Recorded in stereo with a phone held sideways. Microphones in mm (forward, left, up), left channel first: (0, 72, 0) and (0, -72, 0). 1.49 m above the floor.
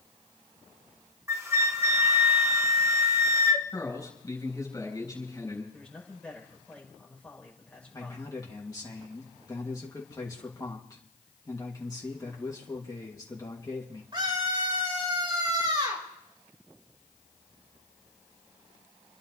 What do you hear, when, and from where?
1.3 s a flute: 20° right (ahead or behind), 1.3 m
3.7 s a man speaking: 25° left (ahead or behind), 8 m
5.7 s a man speaking: 10° left (ahead or behind), 6 m
7.9 s a man speaking: 25° left (ahead or behind), 2.5 m
14.1 s a scream: 35° right (ahead or behind), 5.5 m